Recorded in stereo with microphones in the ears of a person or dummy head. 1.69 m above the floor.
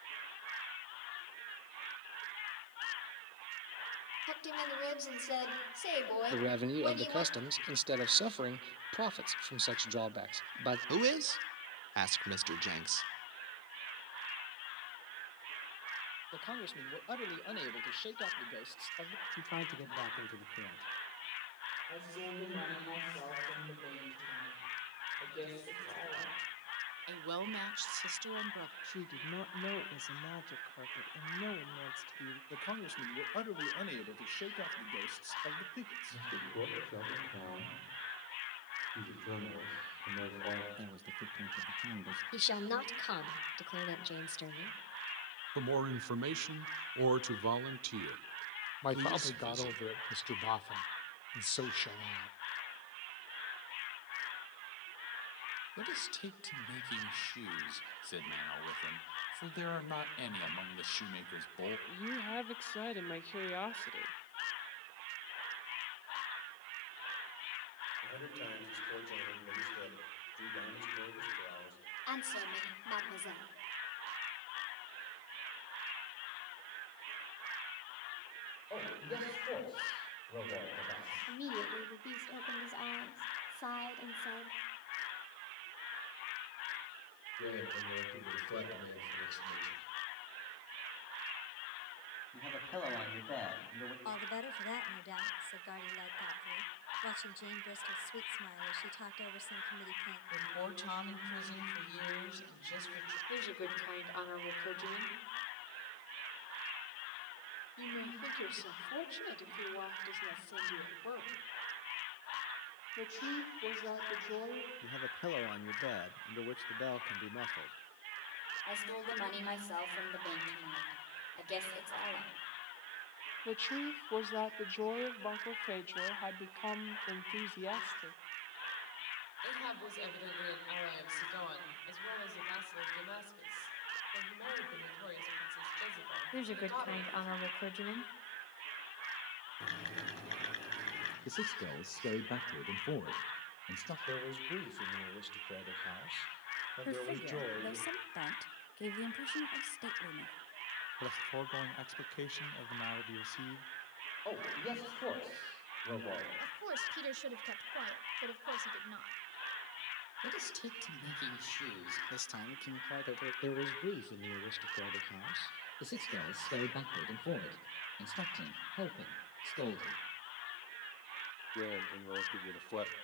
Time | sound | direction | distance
4.3 | a woman speaking | 85° left | 5 m
6.3 | a man speaking | 30° right (ahead or behind) | 0.6 m
10.9 | a man speaking | 65° right (ahead or behind) | 0.5 m
16.3 | a man speaking | 25° left (ahead or behind) | 1.6 m
19.3 | a man speaking | 65° left (ahead or behind) | 1.5 m
21.9 | a woman speaking | 30° left (ahead or behind) | 8.5 m
27.1 | a woman speaking | 80° right | 0.6 m
28.8 | a woman speaking | 50° left (ahead or behind) | 0.9 m
32.5 | a man speaking | 35° left (ahead or behind) | 1.5 m
36.1 | a man speaking | 40° left (ahead or behind) | 5 m
40.8 | a man speaking | 25° right (ahead or behind) | 1.3 m
42.3 | a woman speaking | 55° left (ahead or behind) | 1.9 m
45.5 | a man speaking | 75° right (ahead or behind) | 0.6 m
48.8 | a man speaking | 25° left (ahead or behind) | 0.7 m
55.8 | a man speaking | 75° left (ahead or behind) | 1.9 m
61.9 | a woman speaking | 10° left (ahead or behind) | 0.9 m
68.0 | a man speaking | 45° left (ahead or behind) | 7.5 m
72.1 | a woman speaking | 80° left | 4 m
78.7 | a man speaking | 25° left (ahead or behind) | 9.5 m
81.3 | a woman speaking | 20° left (ahead or behind) | 2 m
87.4 | a man speaking | 60° left (ahead or behind) | 9 m
92.3 | a man speaking | 5° left (ahead or behind) | 4 m
94.0 | a woman speaking | 60° left (ahead or behind) | 2 m
100.3 | a woman speaking | 65° left (ahead or behind) | 7.5 m
103.3 | a woman speaking | 75° left (ahead or behind) | 5.5 m
107.8 | a woman speaking | 70° left (ahead or behind) | 4 m
113.0 | a woman speaking | 55° left (ahead or behind) | 4 m
114.8 | a man speaking | 70° left (ahead or behind) | 0.7 m
118.7 | a woman speaking | 40° left (ahead or behind) | 5.5 m
123.5 | a woman speaking | 10° left (ahead or behind) | 1.1 m
129.4 | a woman speaking | 80° left | 8 m
136.3 | a woman speaking | 35° left (ahead or behind) | 1.7 m
139.6 | typing on a keyboard | 30° left (ahead or behind) | 6.5 m
141.2 | a man speaking | 45° left (ahead or behind) | 1.1 m
144.1 | a man speaking | centre (ahead or behind) | 1.9 m
146.8 | a woman speaking | 50° left (ahead or behind) | 0.8 m
151.0 | a man speaking | 65° left (ahead or behind) | 0.8 m
154.2 | a man speaking | 15° left (ahead or behind) | 4.5 m
156.4 | a woman speaking | 55° right (ahead or behind) | 0.7 m
160.2 | a man speaking | 65° left (ahead or behind) | 3.5 m
162.1 | a man speaking | 65° left (ahead or behind) | 1.0 m
163.4 | a man speaking | 55° left (ahead or behind) | 1.1 m
165.8 | a man speaking | 45° left (ahead or behind) | 1.4 m
171.6 | a man speaking | 25° left (ahead or behind) | 1.1 m